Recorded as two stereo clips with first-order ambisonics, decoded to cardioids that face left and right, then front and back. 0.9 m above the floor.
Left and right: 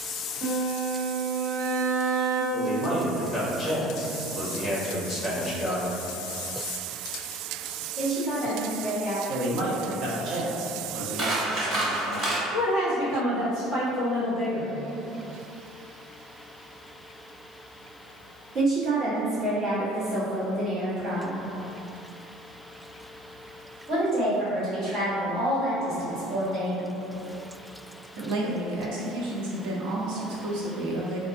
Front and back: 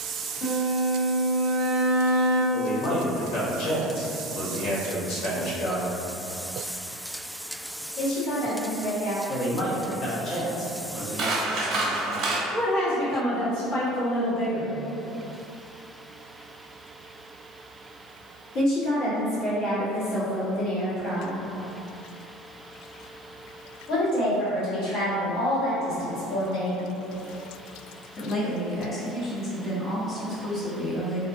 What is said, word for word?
We might have got a jet, was the answer of the Spanish guard. Did she not understand that? We might have got a jet, was the answer of the Spanish guard. What has become of that spiteful little beggar? Then she got up and stared down at the sofa with an air of pride. What a day for her to be traveling all that distance for a day. But lately, the excavations have been almost exclusively of the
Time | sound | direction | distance
0.4 | a violin | 65° right | 1.1 m
2.5 | a man speaking | 5° left | 1.2 m
8.0 | a woman speaking | straight ahead | 1.1 m
9.3 | a man speaking | 60° right | 0.8 m
11.2 | scissors | 145° right | 0.8 m
12.5 | a woman speaking | 40° right | 1.7 m
18.6 | a woman speaking | 35° right | 1.6 m
23.9 | a woman speaking | 35° right | 2.0 m
28.2 | a woman speaking | 70° right | 0.9 m